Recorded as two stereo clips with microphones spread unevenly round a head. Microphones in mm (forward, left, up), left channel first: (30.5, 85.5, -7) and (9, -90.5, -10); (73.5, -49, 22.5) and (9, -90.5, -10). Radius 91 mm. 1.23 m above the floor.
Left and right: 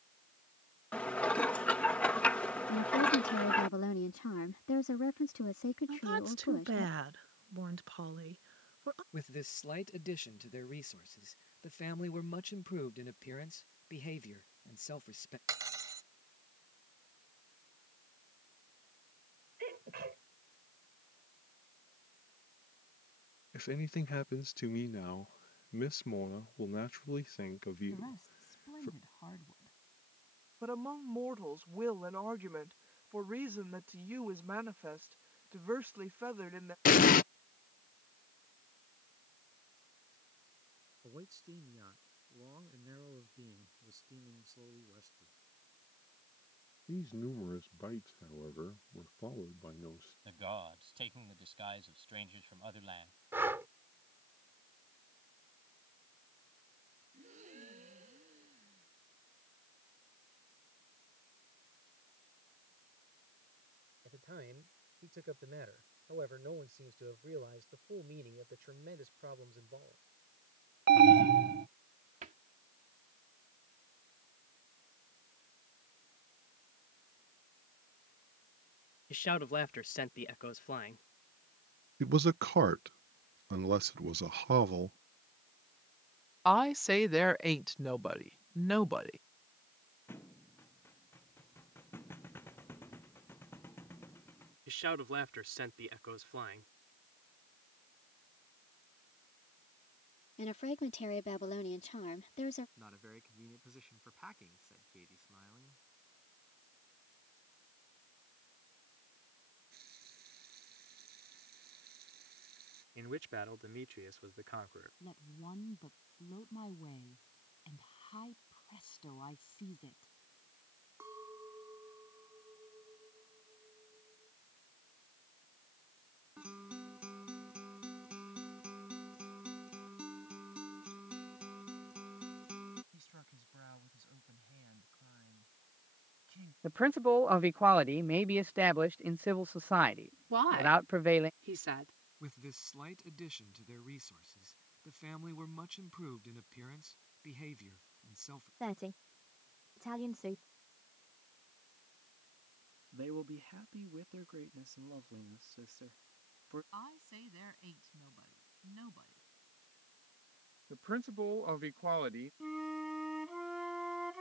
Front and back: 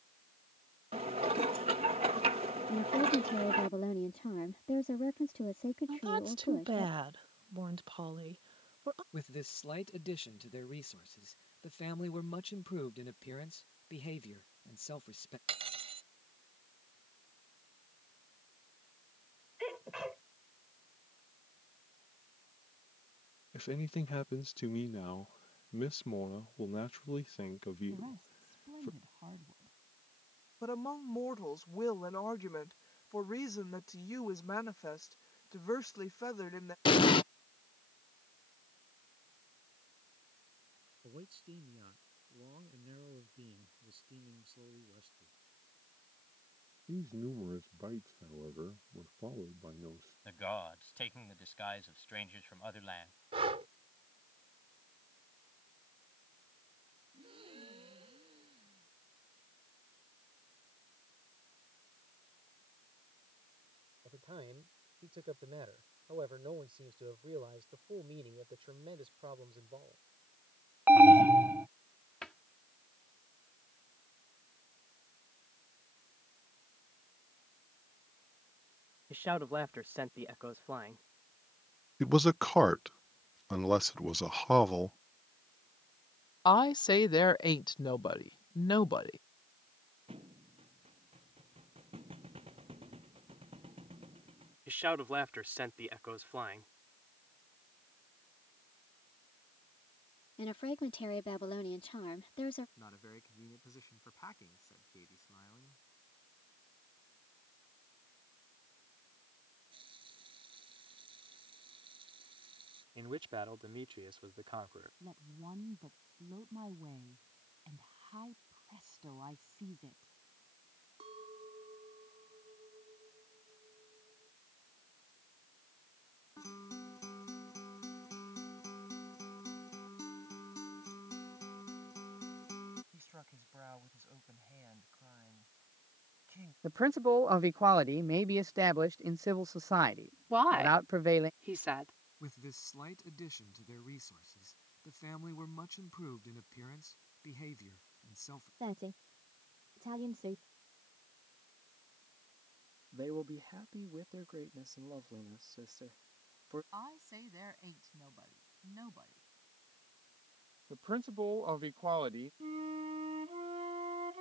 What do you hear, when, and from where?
0.9 s dishes clattering: 165° left
2.7 s a woman speaking: 75° left
5.9 s a woman speaking: 130° right
9.1 s a man speaking: 35° left
15.5 s cutlery clinking: 170° right
19.6 s a sneeze: 60° right
23.5 s a man speaking: 45° left
27.9 s a woman speaking: 155° left
30.6 s a woman speaking: 15° right
36.9 s an explosion: 65° left
41.0 s a man speaking: 170° right
46.9 s a man speaking: 155° left
50.2 s a man speaking: 35° right
53.3 s breathing: 175° right
57.1 s a gasp: 150° right
64.0 s a man speaking: 140° right
70.9 s an alarm: 110° right
72.2 s a cupboard door: 45° right
79.1 s a man speaking: 135° left
82.0 s a man speaking: 65° right
86.5 s a woman speaking: 5° right
90.1 s a thud: 165° left
94.7 s a man speaking: 75° right
100.4 s a woman speaking: 30° left
102.8 s a man speaking: 10° right
109.7 s a running tap: 140° right
113.0 s a man speaking: 135° right
115.0 s a woman speaking: 150° left
121.0 s a clink: 175° right
126.4 s a guitar: 10° right
132.9 s a woman speaking: 85° right
136.6 s a man speaking: 175° right
140.3 s a woman speaking: 75° right
142.2 s a man speaking: 10° right
148.6 s a woman speaking: 175° left
152.9 s a man speaking: 110° right
156.7 s a woman speaking: 100° right
160.7 s a man speaking: 135° right
162.4 s a flute: 175° left